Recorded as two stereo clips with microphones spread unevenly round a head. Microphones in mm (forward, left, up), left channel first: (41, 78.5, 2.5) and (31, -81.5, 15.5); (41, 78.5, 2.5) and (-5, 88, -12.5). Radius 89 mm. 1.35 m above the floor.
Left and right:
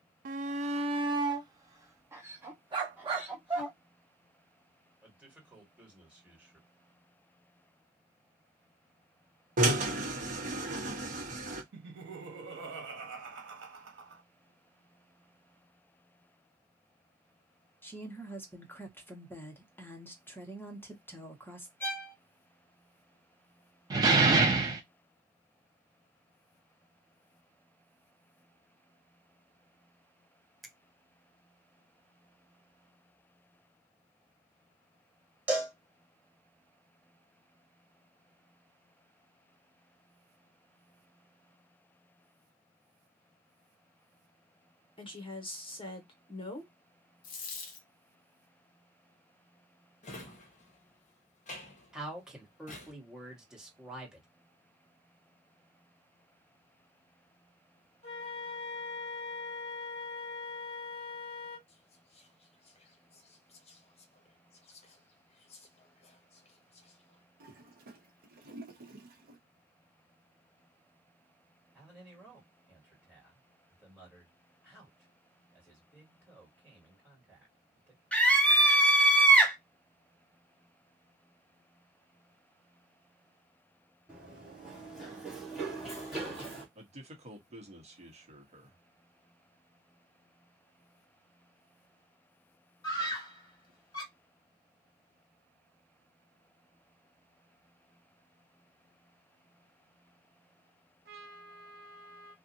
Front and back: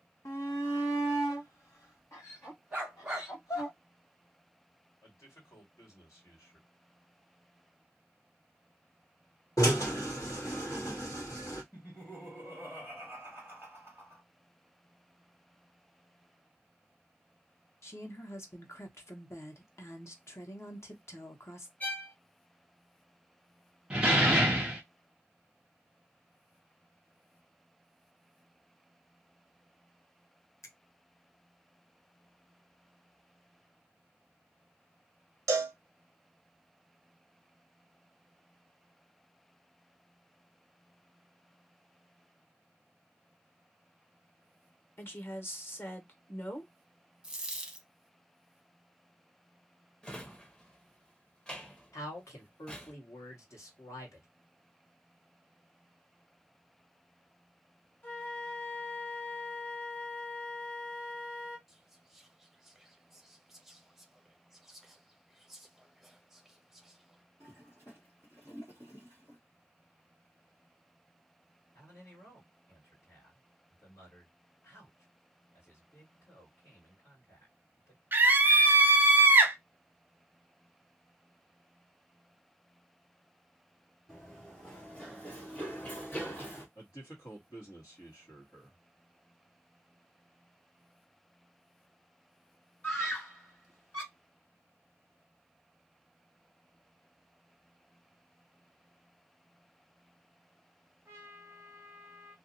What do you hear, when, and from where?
0.2 s a shout: 60° right, 0.5 m; by 3.7 s 10° right, 2 m
2.7 s a dog barking: 100° right, 0.8 m
5.0 s a man speaking: 10° right, 1.9 m
9.6 s a drill: 55° right, 1.2 m
11.7 s laughter: 90° right, 1.1 m
17.8 s a woman speaking: 10° left, 1.2 m
21.8 s a violin: 10° left, 0.9 m
23.9 s a door slam: 100° right, 0.6 m
30.6 s a finger snap: 5° right, 0.7 m
35.5 s a cowbell: 175° right, 0.7 m
45.0 s a woman speaking: 25° left, 1.3 m
47.2 s a dropped coin: 80° left, 0.9 m
50.0 s a drawer: 45° left, 1.0 m
51.9 s a man speaking: 5° right, 1.5 m
58.0 s a flute: 40° left, 1.4 m
61.7 s whispering: 110° left, 0.6 m
67.4 s a toilet flushing: 65° right, 1.0 m
71.7 s a man speaking: 10° right, 1.8 m
78.1 s a scream: 165° left, 0.7 m
84.1 s running footsteps: 35° right, 1.4 m; by 86.7 s 5° right, 2 m
86.8 s a man speaking: 45° right, 1.2 m
92.8 s a scream: 20° left, 1.6 m
101.0 s a trumpet: 135° right, 0.8 m